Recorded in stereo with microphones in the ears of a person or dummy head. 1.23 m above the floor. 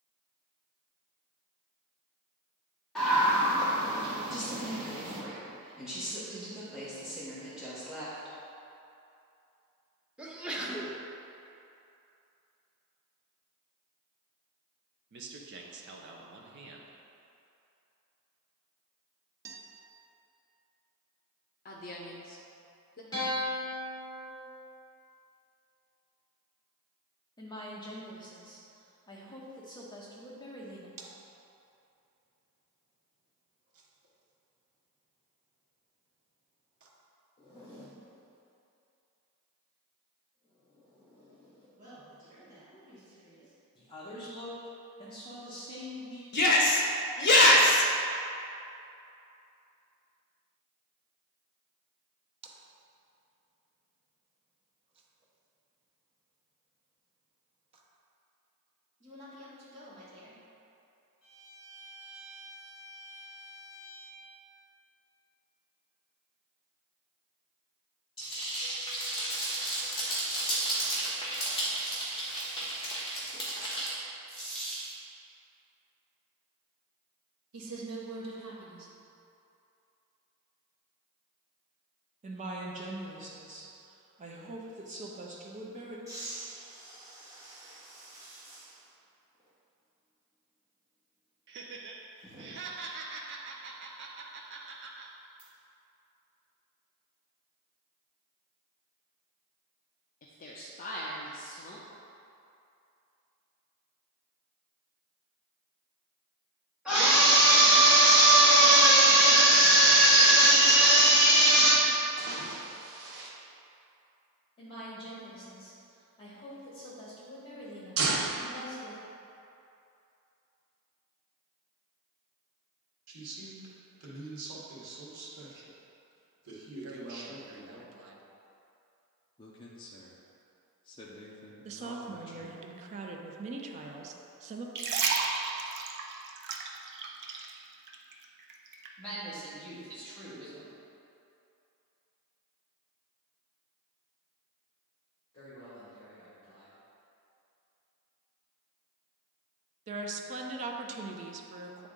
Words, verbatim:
Just a minute, wait for it. And she slipped into the place the singer had just left. Mister Jenks held out one hand. Add the onions. In my ingenuousness, I hoped that Sylvester would bury Lena. Well, dear, that would be serious. The others looked and saw the same. Yes! Yes! You will not be able to go, my dear. He says no word of happiness. In my ingenuousness, I hoped that Sylvester would bury it. If there's fire in the swamp. In my ingenuousness, I hoped that Sylvester would bury Lena. She seemed to mean something so special that he had well Look in, sir, said Nathan. The sophomore year had been crowded with many trials, some of madness in youth is true, isn't it? Very well then, Derek, I replied. There are splendid opportunities for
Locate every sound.
3.0 s a scream: 5° left (ahead or behind), 1.7 m; by 5.2 s 50° right (ahead or behind), 2 m
4.3 s a woman speaking: centre (ahead or behind), 1.1 m
10.2 s a sneeze: 5° right (ahead or behind), 1.0 m
15.1 s a man speaking: 50° right (ahead or behind), 0.8 m
19.4 s a guitar: 20° right (ahead or behind), 0.9 m
21.6 s a woman speaking: 45° left (ahead or behind), 0.8 m
23.1 s a guitar: 20° left (ahead or behind), 1.9 m
27.4 s a woman speaking: 25° left (ahead or behind), 0.8 m
31.0 s a splash: 45° right (ahead or behind), 1.1 m
37.4 s a zipper: 25° left (ahead or behind), 1.5 m
41.8 s a woman speaking: 40° right (ahead or behind), 1.9 m
43.8 s a man speaking: 30° left (ahead or behind), 1.0 m
46.3 s a shout: 55° left (ahead or behind), 0.8 m
52.4 s a splash: 30° right (ahead or behind), 0.9 m
59.0 s a woman speaking: 25° right (ahead or behind), 1.9 m
61.2 s a violin: 50° left (ahead or behind), 1.5 m
68.2 s frying: 25° left (ahead or behind), 1.2 m
74.3 s a dropped coin: 5° left (ahead or behind), 1.9 m
77.5 s a woman speaking: 70° right (ahead or behind), 1.6 m
82.2 s a woman speaking: 35° right (ahead or behind), 1.0 m
86.1 s breathing: 15° right (ahead or behind), 1.1 m
91.5 s laughter: 55° right (ahead or behind), 0.5 m
95.4 s a ringtone: 5° right (ahead or behind), 1.4 m
100.2 s a woman speaking: 45° left (ahead or behind), 0.5 m
106.8 s a scream: 5° right (ahead or behind), 1.9 m
112.2 s a splash: 65° right (ahead or behind), 1.4 m
114.6 s a woman speaking: 30° left (ahead or behind), 1.8 m
118.0 s a door slam: 80° right, 1.8 m
123.1 s a man speaking: 90° right, 1.9 m
126.8 s a man speaking: 60° right (ahead or behind), 0.9 m
129.4 s a man speaking: 20° left (ahead or behind), 0.5 m
131.7 s a woman speaking: 40° right (ahead or behind), 0.6 m
134.8 s a splash: 55° right (ahead or behind), 0.5 m
139.0 s a man speaking: 10° left (ahead or behind), 1.8 m
145.3 s a man speaking: 25° left (ahead or behind), 1.9 m
149.9 s a woman speaking: 40° right (ahead or behind), 0.5 m